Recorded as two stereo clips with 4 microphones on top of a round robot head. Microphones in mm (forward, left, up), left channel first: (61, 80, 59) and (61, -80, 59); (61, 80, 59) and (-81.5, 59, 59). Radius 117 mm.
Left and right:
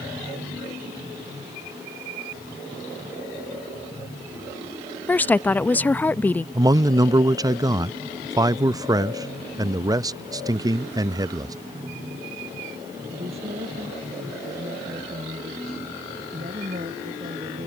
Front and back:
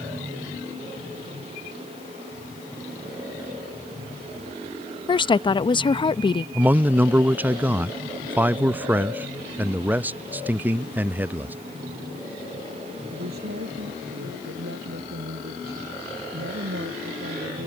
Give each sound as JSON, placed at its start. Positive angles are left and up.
{"t": 5.1, "sound": "a woman speaking", "azimuth_deg": 20}
{"t": 6.5, "sound": "a man speaking", "azimuth_deg": -110}
{"t": 13.1, "sound": "a woman speaking", "azimuth_deg": -150}